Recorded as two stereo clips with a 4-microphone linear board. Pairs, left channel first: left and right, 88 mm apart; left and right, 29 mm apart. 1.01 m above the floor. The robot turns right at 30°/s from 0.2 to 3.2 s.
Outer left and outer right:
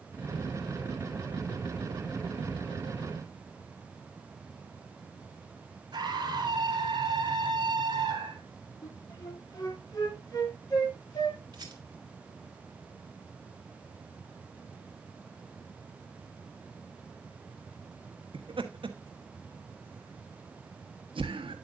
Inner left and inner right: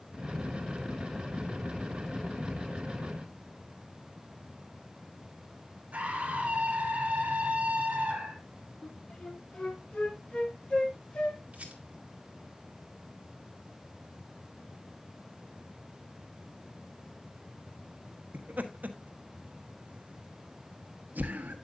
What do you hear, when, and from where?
5.9 s a scream: 55° right (ahead or behind), 3 m
8.8 s a flute: 45° left (ahead or behind), 2.5 m
11.5 s a rattle: 50° right (ahead or behind), 3 m
18.3 s laughter: 80° right, 1.1 m